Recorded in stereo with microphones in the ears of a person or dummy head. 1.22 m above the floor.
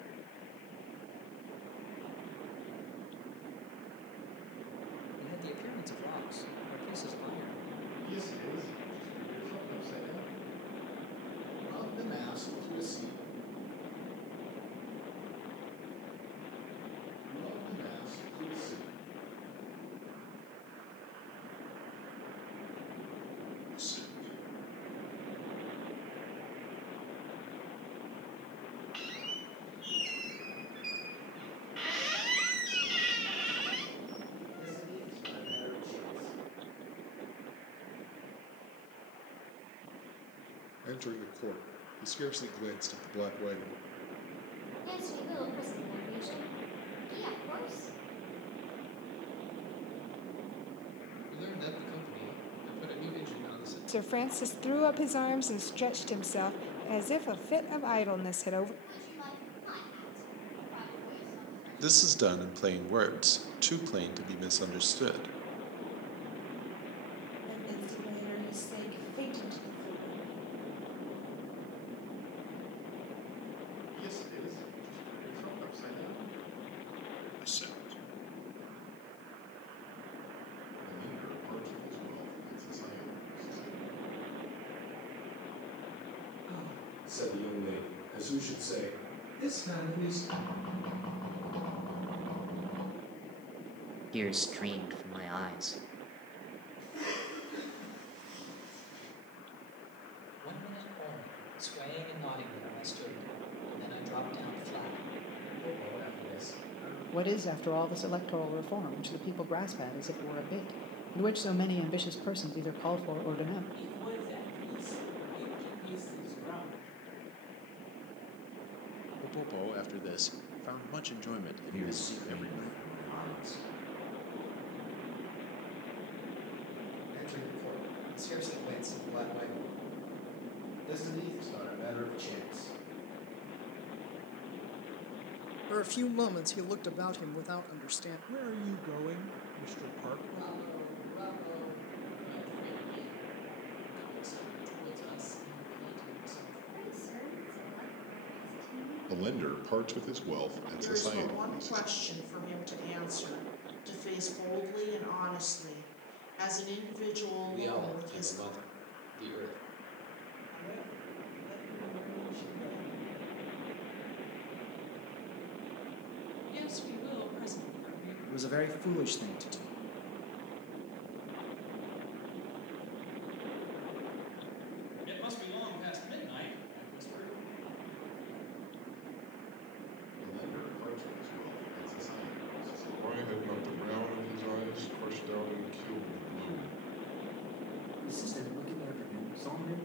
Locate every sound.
5.2 s a man speaking: 65° left (ahead or behind), 1.2 m
8.0 s a man speaking: 60° left (ahead or behind), 9.5 m
11.6 s a man speaking: 30° left (ahead or behind), 4 m
17.3 s a man speaking: 50° left (ahead or behind), 6 m
23.7 s a man speaking: 70° left (ahead or behind), 7 m
28.9 s a squeak: 5° left (ahead or behind), 2.5 m
34.6 s a man speaking: 60° left (ahead or behind), 6.5 m
40.8 s a man speaking: 40° left (ahead or behind), 1.2 m
44.8 s a woman speaking: 25° left (ahead or behind), 4 m
51.3 s a man speaking: 65° left (ahead or behind), 4 m
53.9 s a woman speaking: 35° left (ahead or behind), 0.6 m
58.8 s a woman speaking: 45° left (ahead or behind), 6 m
61.8 s a man speaking: 75° right (ahead or behind), 1.0 m
67.5 s a woman speaking: 25° left (ahead or behind), 2.5 m
73.9 s a man speaking: 90° left, 6 m
77.4 s a man speaking: 40° left (ahead or behind), 0.6 m
80.8 s a man speaking: 65° left (ahead or behind), 8.5 m
86.5 s a man speaking: 55° left (ahead or behind), 8.5 m
90.3 s knocking: 35° left (ahead or behind), 8 m
94.1 s a man speaking: 5° right (ahead or behind), 1.7 m
96.8 s a cough: 35° left (ahead or behind), 9.5 m
100.4 s a man speaking: 35° left (ahead or behind), 4.5 m
105.5 s a man speaking: 40° left (ahead or behind), 8.5 m
107.1 s a man speaking: 30° left (ahead or behind), 1.0 m
113.8 s a woman speaking: 35° left (ahead or behind), 8 m
119.2 s a man speaking: 45° left (ahead or behind), 0.9 m
121.7 s a man speaking: 75° left (ahead or behind), 5.5 m
127.1 s a man speaking: 60° left (ahead or behind), 7.5 m
130.9 s a man speaking: 35° left (ahead or behind), 4.5 m
135.7 s a woman speaking: 65° left (ahead or behind), 0.6 m
138.3 s a man speaking: 60° right (ahead or behind), 0.6 m
140.3 s a woman speaking: 85° left, 6.5 m
146.7 s a woman speaking: 50° left (ahead or behind), 8 m
149.1 s a man speaking: 50° right (ahead or behind), 1.2 m
150.8 s a woman speaking: 60° left (ahead or behind), 2.5 m
157.5 s a man speaking: 40° right (ahead or behind), 2.5 m
160.5 s a woman speaking: 50° left (ahead or behind), 5.5 m
166.5 s a woman speaking: 60° left (ahead or behind), 3 m
168.3 s a man speaking: 60° left (ahead or behind), 1.1 m
175.1 s a man speaking: 75° left (ahead or behind), 5.5 m
180.2 s a man speaking: 50° left (ahead or behind), 10 m
183.0 s a man speaking: 55° right (ahead or behind), 3 m
188.0 s a man speaking: 15° left (ahead or behind), 3.5 m